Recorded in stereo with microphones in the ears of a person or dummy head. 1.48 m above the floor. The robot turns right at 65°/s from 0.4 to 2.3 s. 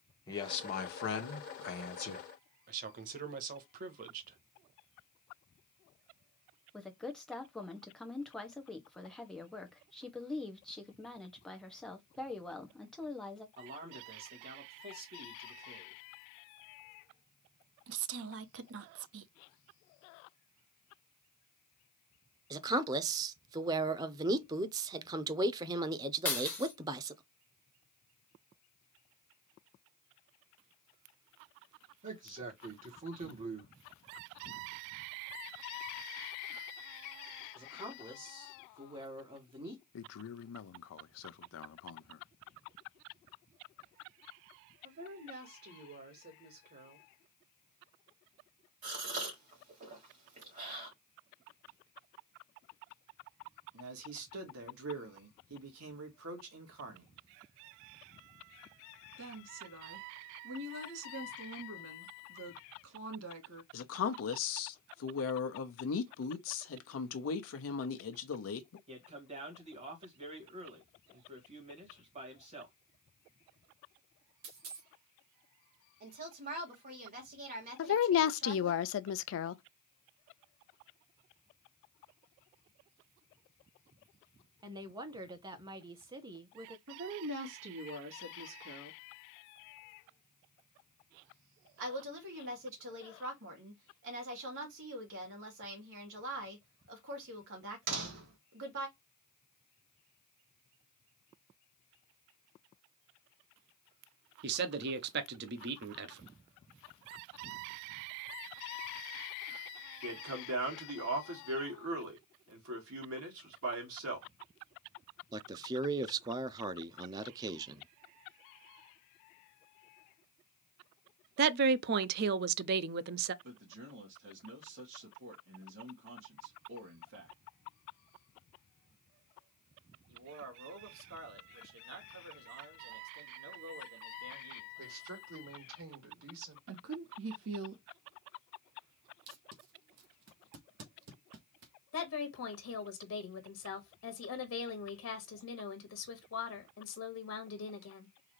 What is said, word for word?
Yes, my friend, I answered. I shall consider myself privileged. With a good stout woman to come in twice a week for the heavier work, she believed she could manage by herself very well until Eliza... Alarmed at this, they galloped full speed to the cave. Still, I could not speak. His accomplice, the wearer of the neat boots, had come to wait for him on the edge of the lake with the bicycle. Exactly, to Fontainebleau. His accomplice, the wearer of the neat... A dreary melancholy settled down upon her. How very nasty you are, said Miss Carroll. And as he stood there drearily, he became reproach incarnate. Then, said I, when you led us against the lumberman, the Klondiker... His accomplice, the wearer of the neat boots, had come to wait for him on the edge of the lake. He had come down to the office very early, and for a few minutes was by himself. Until tomorrow before you investigate our method... How very nasty you are, said Miss Carroll. And they wondered at that mighty city with it. How very nasty you are, said Miss Carroll. I will deliver your message to Lady Throckmorton, and as I shall not see you again unless I am here in July, of course you will come back then. Goodbye. He said that he expected to be beaten at... He had come down to the office very early, and for a few minutes was by himself. Like the fury of Squire Hardy on that occasion. That very point Hale was debating with himself. But the journalist has no such support in his own conscience, or in fact. He wore a robe of scarlet, which did not cover his arms and extended no lower than his bare knees. They strictly maintained a decent... And couldn't he feel... That very point Hale was debating with himself, as he unavailingly cast his minnow into the swift water and slowly wound it in again.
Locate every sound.
0.3 s a man speaking: 20° left, 1.3 m; by 2.2 s 140° left, 1.3 m
2.7 s a man speaking: 50° right (ahead or behind), 1.0 m
6.7 s a woman speaking: 5° left (ahead or behind), 1.0 m
13.6 s a man speaking: 45° right (ahead or behind), 1.8 m
17.9 s a woman speaking: 70° right (ahead or behind), 0.7 m
22.5 s a woman speaking: 25° right (ahead or behind), 0.7 m
26.2 s breaking glass: 15° left (ahead or behind), 1.0 m
32.0 s a man speaking: 35° right (ahead or behind), 1.7 m
37.5 s a woman speaking: 25° right (ahead or behind), 1.4 m
39.9 s a man speaking: 75° left (ahead or behind), 0.7 m
44.8 s a woman speaking: 45° right (ahead or behind), 2 m
48.8 s a gasp: 40° right (ahead or behind), 2 m
53.7 s a man speaking: 75° right (ahead or behind), 1.5 m
59.2 s a woman speaking: 75° right (ahead or behind), 1.8 m
63.7 s a woman speaking: 75° left (ahead or behind), 0.8 m
68.9 s a man speaking: 35° right (ahead or behind), 1.9 m
74.4 s a dropped coin: 50° right (ahead or behind), 1.2 m
76.0 s a woman speaking: 45° right (ahead or behind), 2.0 m
77.8 s a woman speaking: 75° left (ahead or behind), 0.5 m
84.6 s a woman speaking: 20° right (ahead or behind), 0.7 m
86.9 s a woman speaking: 60° right (ahead or behind), 1.8 m
91.8 s a woman speaking: 65° right (ahead or behind), 2.0 m
97.9 s a door slam: 60° right (ahead or behind), 1.2 m
104.4 s a man speaking: 60° right (ahead or behind), 0.6 m
110.0 s a man speaking: 75° right (ahead or behind), 1.8 m
115.3 s a man speaking: 25° right (ahead or behind), 0.5 m
121.4 s a woman speaking: 60° right (ahead or behind), 0.5 m
123.4 s a man speaking: 65° right (ahead or behind), 1.6 m
130.1 s a man speaking: 80° right, 1.6 m
134.8 s a man speaking: 80° right, 2.0 m
136.7 s a woman speaking: 70° right (ahead or behind), 0.8 m
139.3 s tape being pulled: 60° right (ahead or behind), 0.8 m
141.9 s a woman speaking: 75° left (ahead or behind), 1.3 m